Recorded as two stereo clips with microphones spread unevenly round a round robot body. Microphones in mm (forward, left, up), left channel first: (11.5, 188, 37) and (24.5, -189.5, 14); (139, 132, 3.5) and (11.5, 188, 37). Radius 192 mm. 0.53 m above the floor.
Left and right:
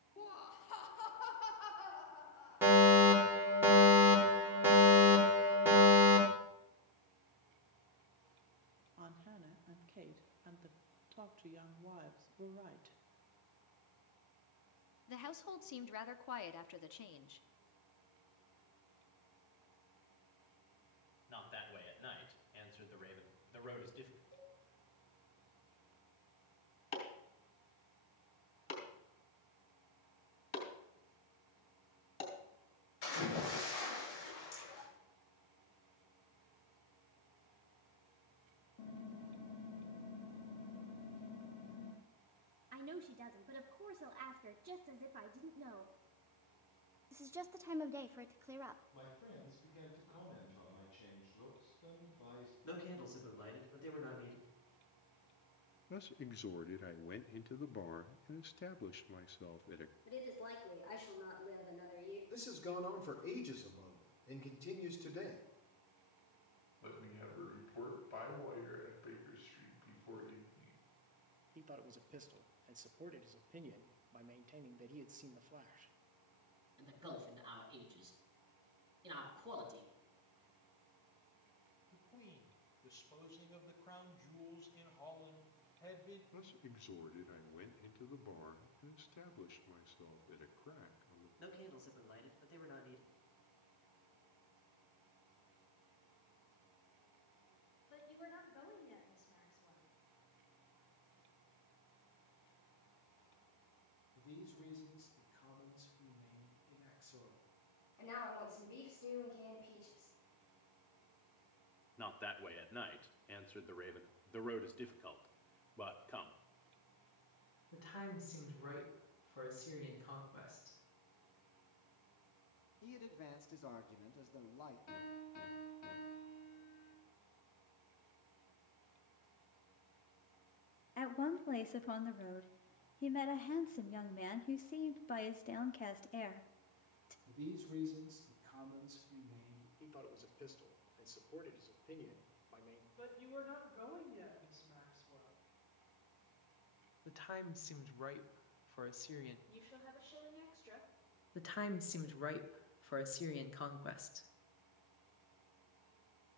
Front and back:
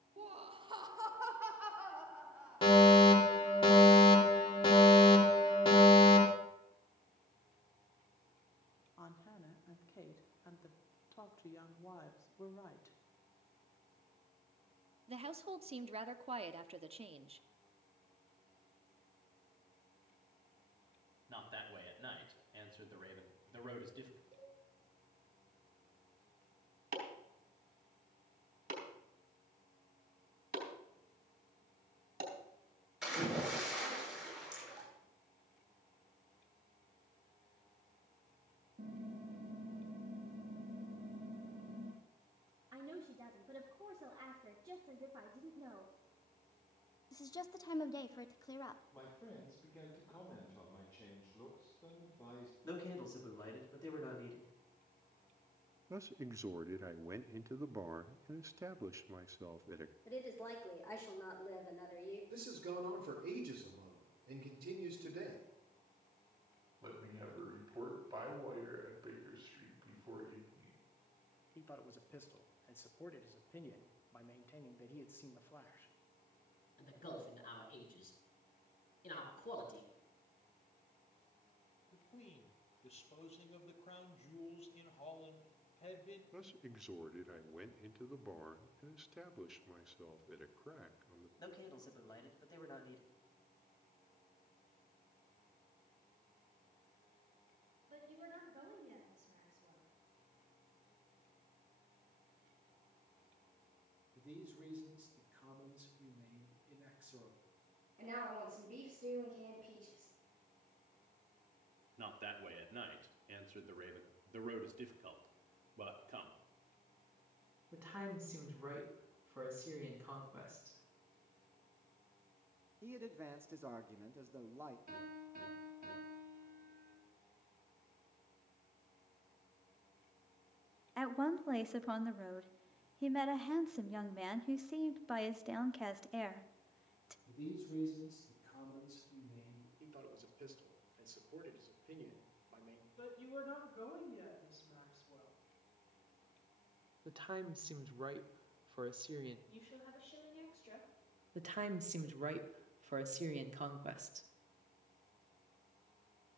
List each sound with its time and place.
0.2 s laughter: 155° left, 0.7 m; by 2.7 s 70° left, 3.5 m
2.6 s a fire alarm: 10° right, 3 m
9.0 s a woman speaking: 40° right, 1.0 m
15.1 s a woman speaking: 110° left, 0.8 m
21.3 s a man speaking: 95° left, 3.5 m
24.3 s a cowbell: 130° left, 9 m
26.9 s chopping: 155° left, 3.5 m
33.0 s a splash: 70° left, 9 m
38.8 s typing on a keyboard: 125° left, 7.5 m
42.7 s a woman speaking: 130° right, 1.0 m
47.1 s a woman speaking: 15° right, 0.8 m
48.9 s a man speaking: 45° left, 4.5 m
52.6 s a man speaking: 40° left, 5.5 m
55.9 s a man speaking: 85° left, 0.7 m
60.0 s a woman speaking: 40° left, 2.5 m
62.3 s a man speaking: 155° left, 2.0 m
66.8 s a man speaking: 95° left, 4.5 m
71.5 s a man speaking: 50° right, 0.9 m
76.8 s a man speaking: 10° right, 6 m
81.9 s a man speaking: 10° left, 3 m
86.3 s a man speaking: 60° left, 1.5 m
91.4 s a man speaking: 35° left, 3.5 m
97.9 s a woman speaking: 125° left, 4 m
104.2 s a man speaking: 75° left, 6.5 m
108.0 s a woman speaking: 125° left, 6.5 m
112.0 s a man speaking: straight behind, 1.2 m
117.7 s a woman speaking: 80° left, 5 m
122.8 s a man speaking: 75° left, 1.0 m
124.9 s a piano: 145° left, 6 m
131.0 s a woman speaking: 40° left, 0.9 m
137.3 s a man speaking: 50° right, 3.5 m
139.8 s a man speaking: 160° left, 1.9 m
143.0 s a woman speaking: 20° left, 8 m
147.1 s a woman speaking: 95° left, 1.2 m
149.5 s a woman speaking: 10° left, 3 m
151.3 s a woman speaking: 140° left, 1.0 m